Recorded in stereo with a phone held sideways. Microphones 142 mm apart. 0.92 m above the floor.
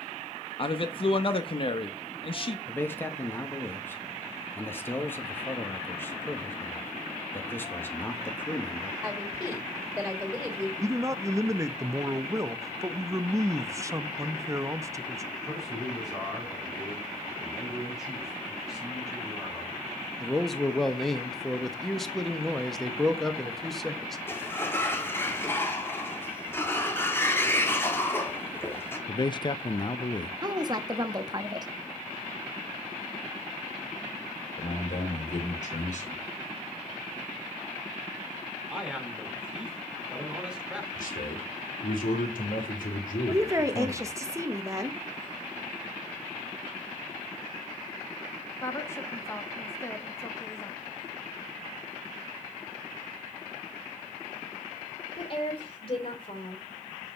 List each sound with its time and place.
0.6 s a man speaking: 40° left (ahead or behind), 1.1 m
2.7 s a man speaking: 15° left (ahead or behind), 1.4 m
9.0 s a woman speaking: 5° right (ahead or behind), 2.5 m
10.8 s a man speaking: 20° right (ahead or behind), 0.7 m
15.3 s a man speaking: centre (ahead or behind), 4.5 m
20.2 s a man speaking: centre (ahead or behind), 1.1 m
24.3 s a sliding door: 15° left (ahead or behind), 1.5 m
29.1 s a man speaking: 35° left (ahead or behind), 0.5 m
30.4 s a woman speaking: 30° right (ahead or behind), 1.0 m
34.6 s a man speaking: 60° left (ahead or behind), 3.5 m
38.7 s a man speaking: 5° right (ahead or behind), 2.5 m
41.0 s a man speaking: 80° left, 2.5 m
43.3 s a woman speaking: 20° right (ahead or behind), 1.1 m
48.6 s a woman speaking: 20° left (ahead or behind), 1.6 m
55.2 s a woman speaking: 40° left (ahead or behind), 3.5 m